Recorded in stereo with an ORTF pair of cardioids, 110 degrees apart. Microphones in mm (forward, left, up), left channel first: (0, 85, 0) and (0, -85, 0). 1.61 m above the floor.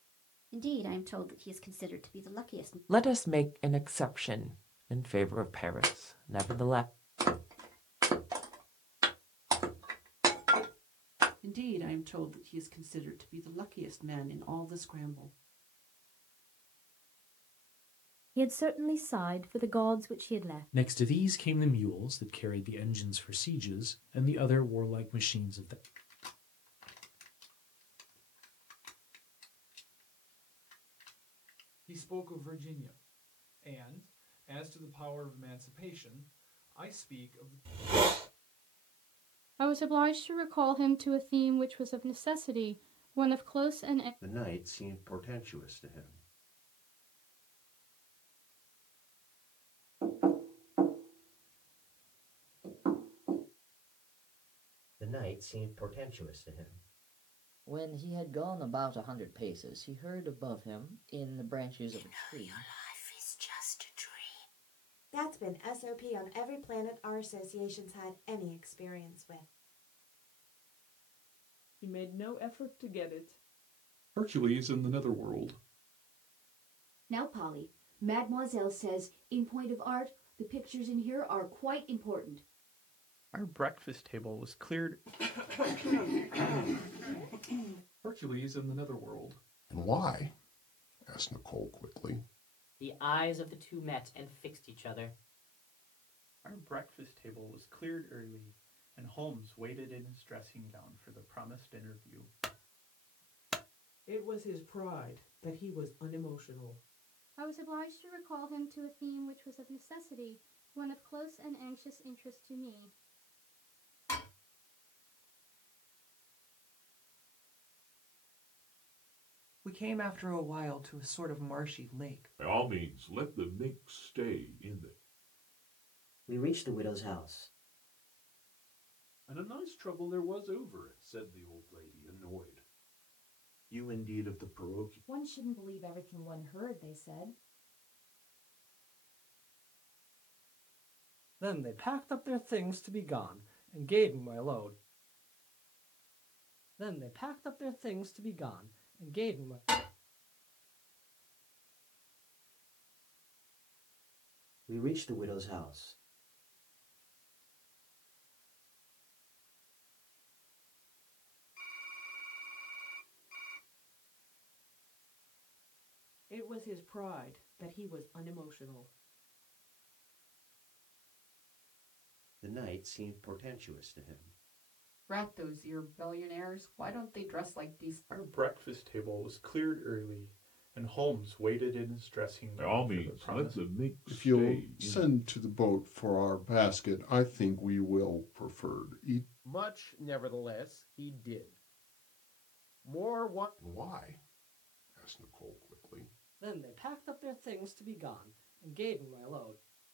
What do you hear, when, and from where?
0.5 s a woman speaking: 30° right, 1.3 m; by 2.8 s 30° left, 1.1 m
2.9 s a woman speaking: straight ahead, 0.6 m
5.8 s chopping: 20° right, 1.2 m
11.4 s a woman speaking: 55° right, 0.9 m
18.4 s a woman speaking: 15° right, 0.7 m
20.7 s a man speaking: 65° left, 0.7 m
25.8 s crushing: 50° left, 1.9 m
31.9 s a man speaking: 10° right, 1.6 m
37.6 s a hiss: 35° right, 1.6 m
39.6 s a woman speaking: 35° right, 0.5 m
44.2 s a man speaking: 15° left, 1.4 m
50.0 s knocking: 35° right, 1.1 m
55.0 s a man speaking: 15° right, 2.5 m
57.7 s a man speaking: 25° right, 0.7 m
61.9 s whispering: 65° left, 0.7 m
65.1 s a woman speaking: 55° left, 1.5 m
71.8 s a woman speaking: 60° left, 0.6 m
74.2 s a man speaking: 45° right, 1.0 m
77.1 s a woman speaking: 50° right, 1.0 m
83.3 s a man speaking: 5° right, 0.5 m
85.1 s throat clearing: 10° left, 2.5 m
88.0 s a man speaking: 25° right, 2 m
89.7 s a man speaking: 25° left, 0.7 m
92.8 s a man speaking: 55° left, 1.4 m
96.4 s a man speaking: 10° right, 2 m
102.4 s a clunk: straight ahead, 0.6 m
104.1 s a woman speaking: 50° left, 1.6 m
107.4 s a woman speaking: 20° right, 0.9 m
114.1 s dishes clattering: 20° left, 2.5 m
119.7 s a woman speaking: 10° right, 1.2 m
122.4 s a man speaking: 40° right, 1.2 m
126.3 s a man speaking: 20° left, 1.8 m
129.3 s a man speaking: straight ahead, 1.6 m
133.7 s a man speaking: 10° left, 2.5 m
135.1 s a woman speaking: 40° left, 1.2 m
141.4 s a man speaking: 15° right, 0.8 m
146.8 s a man speaking: 5° right, 0.6 m
149.7 s dishes clattering: 5° right, 1.9 m
154.7 s a man speaking: 20° right, 1.7 m
161.6 s typing on a keyboard: 70° left, 1.6 m
166.3 s a woman speaking: 10° left, 1.5 m
172.4 s a man speaking: 50° right, 0.9 m
175.1 s a woman speaking: 10° left, 3 m
178.1 s a man speaking: 35° right, 1.6 m
182.6 s a man speaking: straight ahead, 0.8 m
184.1 s a man speaking: 50° left, 0.8 m
189.4 s a man speaking: 25° left, 0.7 m
193.6 s a man speaking: 10° left, 1.5 m
196.4 s a man speaking: 55° right, 0.9 m